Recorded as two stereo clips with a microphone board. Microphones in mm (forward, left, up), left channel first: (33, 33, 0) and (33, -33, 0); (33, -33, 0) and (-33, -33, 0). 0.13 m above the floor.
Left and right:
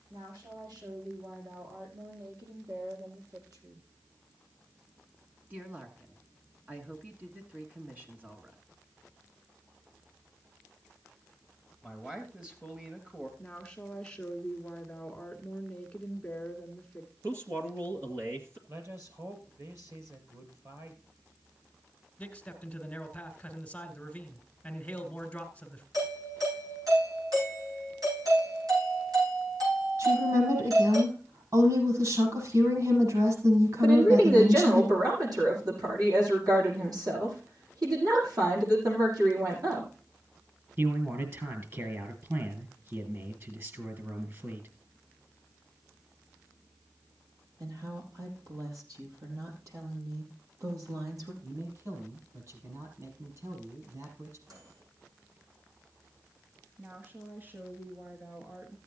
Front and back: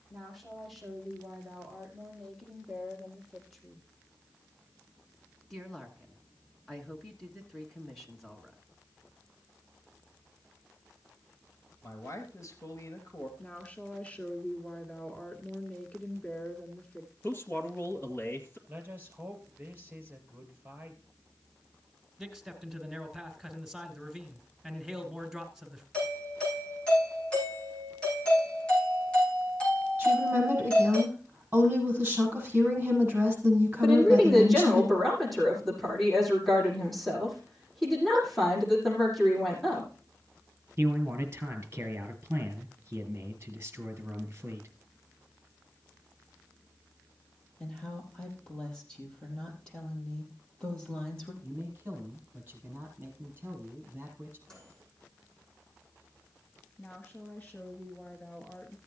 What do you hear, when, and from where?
0.1 s a woman speaking: 90° right, 5.5 m; by 3.9 s 85° right, 4 m
5.5 s a woman speaking: 75° right, 1.7 m
11.8 s a man speaking: 20° right, 2.5 m
13.4 s a woman speaking: 35° left, 1.2 m
17.2 s a man speaking: 55° right, 2 m
18.7 s a man speaking: 115° right, 2.5 m
22.2 s a man speaking: 105° left, 1.6 m
25.9 s a doorbell: 70° right, 8.5 m
30.0 s a woman speaking: 115° right, 6 m
33.8 s a woman speaking: 85° right, 6 m
40.8 s a man speaking: 130° right, 2.5 m
47.6 s a woman speaking: 75° right, 4.5 m
51.4 s a man speaking: 120° right, 5 m
54.5 s a microwave: 80° right, 6 m
56.8 s a woman speaking: 50° right, 1.7 m